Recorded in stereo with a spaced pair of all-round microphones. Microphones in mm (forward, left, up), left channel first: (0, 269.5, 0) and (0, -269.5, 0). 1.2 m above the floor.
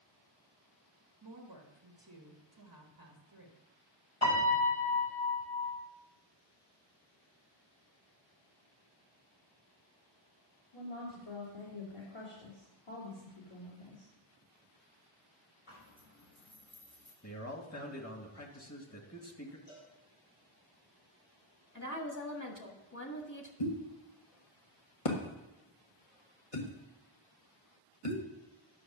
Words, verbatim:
More work from two till half past three. One logic of many that crushed us. All these people know this. They are all founded on the practices that good speaker. And I was elemental, one with the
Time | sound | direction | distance
1.2 | a woman speaking | 40° right (ahead or behind) | 1.7 m
4.2 | a piano | 70° left (ahead or behind) | 6.5 m
10.7 | a woman speaking | 65° left (ahead or behind) | 3 m
15.7 | a zipper | 80° left | 4.5 m
17.2 | a man speaking | 30° left (ahead or behind) | 1.6 m
19.7 | a cowbell | 25° left (ahead or behind) | 4.5 m
21.8 | a woman speaking | 35° left (ahead or behind) | 1.8 m
23.6 | a pop | 80° left | 1.6 m